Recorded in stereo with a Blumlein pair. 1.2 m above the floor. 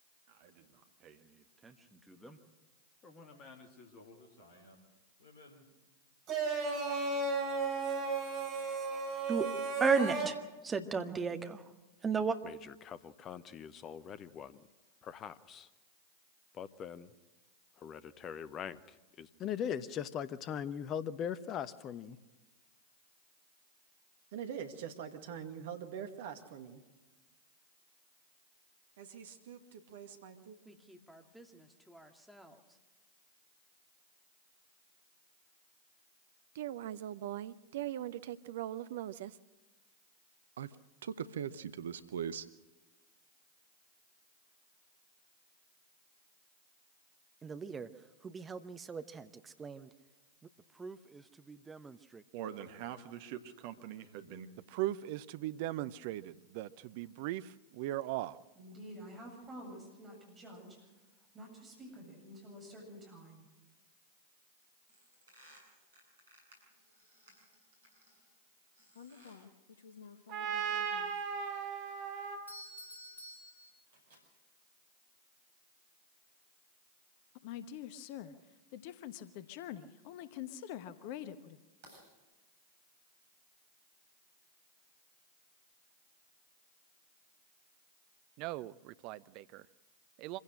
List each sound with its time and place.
0.3 s a man speaking: 50° right, 2.5 m; by 5.8 s 60° left, 4.5 m
6.3 s a shout: 35° right, 6 m
9.3 s a woman speaking: 15° right, 1.7 m
12.4 s a man speaking: 30° left, 0.9 m
19.4 s a man speaking: 30° left, 0.9 m
24.3 s a man speaking: 55° right, 2 m
29.0 s a woman speaking: 55° right, 2 m
30.6 s a woman speaking: straight ahead, 2 m
36.5 s a woman speaking: 55° right, 0.7 m
40.6 s a man speaking: 65° right, 0.8 m
47.4 s a man speaking: 20° right, 1.1 m
50.6 s a man speaking: 10° right, 0.9 m
52.3 s a man speaking: 50° right, 1.5 m
54.6 s a man speaking: 50° right, 0.7 m
58.5 s a woman speaking: 20° right, 8 m
64.9 s a squeak: 65° right, 8.5 m
69.0 s a woman speaking: 70° left, 1.3 m
70.3 s a trumpet: 45° right, 3 m
72.5 s a doorbell: 70° left, 6 m
73.9 s a microwave: 65° right, 5 m
77.3 s a woman speaking: 45° left, 1.0 m
81.8 s writing: 55° right, 8.5 m
88.4 s a man speaking: 40° right, 0.6 m